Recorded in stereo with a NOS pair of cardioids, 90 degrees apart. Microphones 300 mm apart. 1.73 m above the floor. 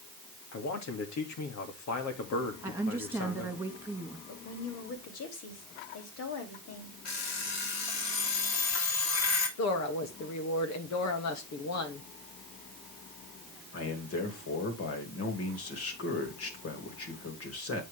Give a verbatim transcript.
I want him to teach me how to fly like a bird. I understand that I wait for you. But when you were with the gypsies, they stole everything. Dora was the reward, and Dora must be won. I am therefore by no means discouraged by what you have just said.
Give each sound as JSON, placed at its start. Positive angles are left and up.
{"t": 0.5, "sound": "a man speaking", "azimuth_deg": 70, "distance_m": 2.5}
{"t": 2.6, "sound": "a woman speaking", "azimuth_deg": -5, "distance_m": 2.5}
{"t": 4.3, "sound": "a woman speaking", "azimuth_deg": 55, "distance_m": 3.5}
{"t": 7.0, "sound": "an alarm clock", "azimuth_deg": 65, "distance_m": 3.0}
{"t": 9.6, "sound": "a woman speaking", "azimuth_deg": 65, "distance_m": 2.5}
{"t": 13.7, "sound": "a man speaking", "azimuth_deg": 50, "distance_m": 3.0}